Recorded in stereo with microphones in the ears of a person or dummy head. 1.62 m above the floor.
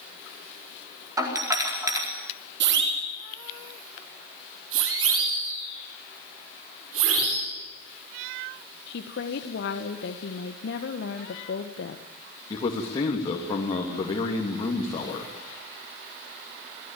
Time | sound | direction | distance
1.2 | a doorbell | 25° right (ahead or behind) | 4.5 m
2.6 | a siren | 65° right (ahead or behind) | 3.5 m
8.9 | a woman speaking | 80° left | 1.6 m
12.5 | a man speaking | 20° left (ahead or behind) | 3 m